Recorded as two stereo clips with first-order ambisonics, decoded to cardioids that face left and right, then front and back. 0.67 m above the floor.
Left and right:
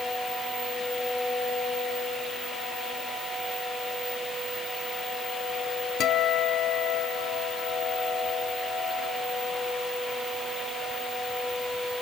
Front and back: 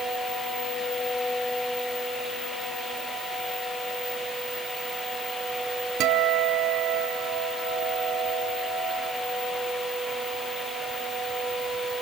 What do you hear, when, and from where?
6.0 s a guitar: 140° left, 0.9 m